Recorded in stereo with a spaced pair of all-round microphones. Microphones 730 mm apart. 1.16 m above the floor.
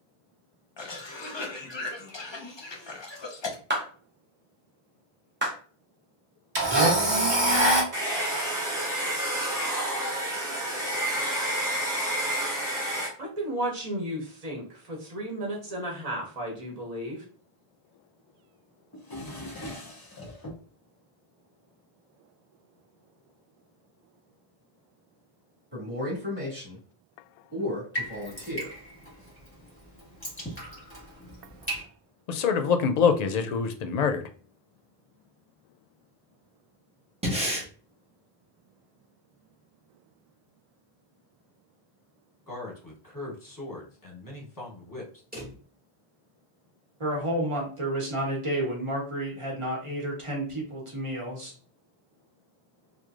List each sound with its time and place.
0.8 s a cough: 40° left (ahead or behind), 0.6 m
3.7 s a clap: 15° right (ahead or behind), 0.7 m
6.5 s a blender: 40° right (ahead or behind), 0.8 m
7.9 s a hair dryer: 25° right (ahead or behind), 0.8 m
13.2 s a woman speaking: 60° right (ahead or behind), 1.0 m
18.9 s a drawer: 35° left (ahead or behind), 0.6 m
25.7 s a man speaking: 20° right (ahead or behind), 1.7 m
27.9 s dripping: 15° left (ahead or behind), 1.3 m
32.3 s a man speaking: 65° left (ahead or behind), 0.5 m
37.2 s breathing: 10° right (ahead or behind), 0.6 m
42.5 s a man speaking: 30° left (ahead or behind), 0.9 m
45.3 s a drawer: 10° right (ahead or behind), 1.2 m
47.0 s a man speaking: 45° right (ahead or behind), 1.0 m